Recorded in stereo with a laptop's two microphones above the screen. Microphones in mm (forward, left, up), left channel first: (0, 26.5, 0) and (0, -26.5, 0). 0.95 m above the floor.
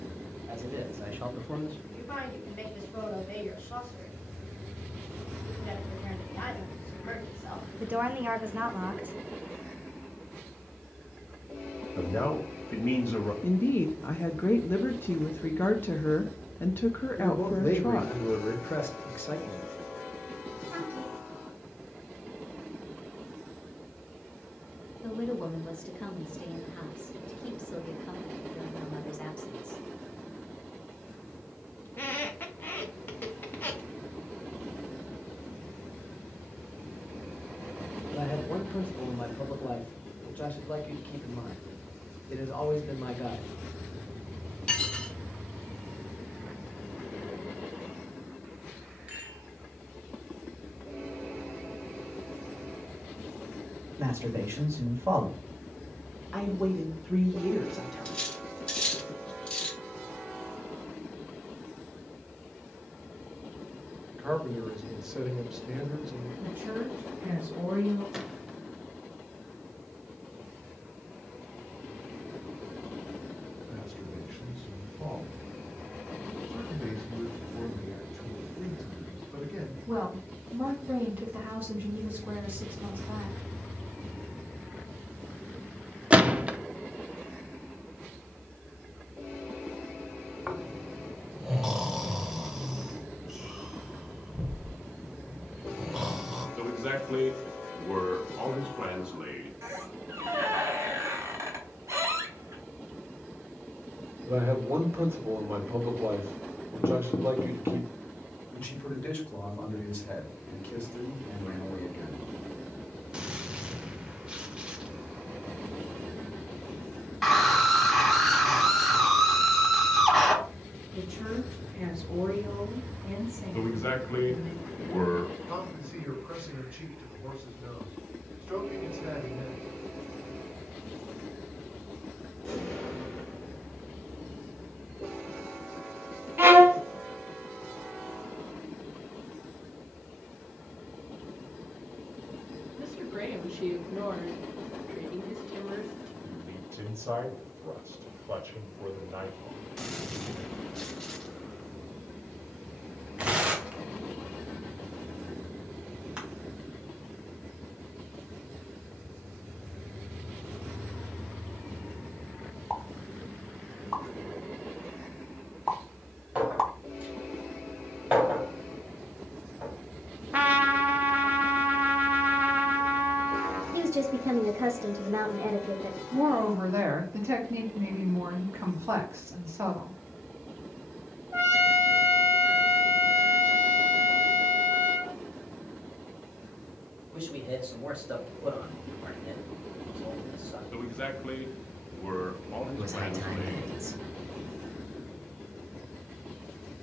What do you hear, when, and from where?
0.5 s a man speaking: 65° right (ahead or behind), 1.2 m; by 1.8 s 35° left (ahead or behind), 0.6 m
1.9 s a woman speaking: 35° left (ahead or behind), 2 m
7.8 s a woman speaking: 35° right (ahead or behind), 0.6 m
12.0 s a man speaking: 35° left (ahead or behind), 0.7 m
13.4 s a woman speaking: 45° left (ahead or behind), 0.6 m
17.2 s a man speaking: 50° left (ahead or behind), 1.0 m
20.7 s a woman speaking: 40° right (ahead or behind), 1.1 m
25.0 s a woman speaking: 20° left (ahead or behind), 0.9 m
31.9 s a squeak: 40° left (ahead or behind), 0.7 m
38.1 s a man speaking: 35° left (ahead or behind), 1.3 m
44.7 s dishes clattering: 20° left (ahead or behind), 0.7 m
49.1 s a rattle: 30° right (ahead or behind), 1.2 m
54.0 s a man speaking: 65° right (ahead or behind), 1.5 m
56.3 s a woman speaking: 5° right (ahead or behind), 1.3 m
58.0 s cutlery clinking: 20° left (ahead or behind), 1.0 m
64.1 s a man speaking: 10° right (ahead or behind), 0.9 m
66.4 s a woman speaking: 35° right (ahead or behind), 1.1 m
68.1 s a gunshot: 5° right (ahead or behind), 0.8 m
73.7 s a man speaking: centre (ahead or behind), 1.8 m
79.9 s a woman speaking: 40° right (ahead or behind), 1.9 m
86.1 s a gunshot: 25° right (ahead or behind), 0.5 m
90.5 s snoring: 10° right (ahead or behind), 0.7 m
96.6 s a man speaking: 20° right (ahead or behind), 1.6 m
99.6 s a squeak: 70° right (ahead or behind), 1.4 m
104.3 s a man speaking: 50° right (ahead or behind), 1.6 m
106.8 s knocking: 50° left (ahead or behind), 0.7 m
108.5 s a man speaking: 25° left (ahead or behind), 1.8 m
113.1 s a gunshot: 20° right (ahead or behind), 0.7 m
117.2 s a scream: 5° left (ahead or behind), 1.3 m
120.9 s a woman speaking: 10° right (ahead or behind), 1.6 m
123.5 s a man speaking: 60° left (ahead or behind), 1.1 m
125.5 s a man speaking: 25° right (ahead or behind), 2.5 m
132.4 s an explosion: 10° left (ahead or behind), 1.6 m
136.4 s a violin: 45° right (ahead or behind), 0.6 m
142.8 s a woman speaking: 10° right (ahead or behind), 1.4 m
146.2 s a man speaking: 60° right (ahead or behind), 1.5 m
149.8 s a gunshot: 10° left (ahead or behind), 0.8 m
153.2 s tearing paper: 25° right (ahead or behind), 0.7 m
156.2 s crushing: 20° right (ahead or behind), 1.2 m
162.7 s a pop: 15° left (ahead or behind), 0.7 m
166.3 s a clink: 25° right (ahead or behind), 2.5 m
170.3 s a trumpet: 30° right (ahead or behind), 0.9 m
173.7 s a woman speaking: 70° right (ahead or behind), 0.9 m
176.1 s a woman speaking: 65° right (ahead or behind), 1.2 m
181.3 s a trumpet: 60° right (ahead or behind), 1.2 m
187.1 s a man speaking: 25° right (ahead or behind), 2 m
190.7 s a man speaking: 25° left (ahead or behind), 0.8 m
192.8 s a man speaking: 70° right (ahead or behind), 1.2 m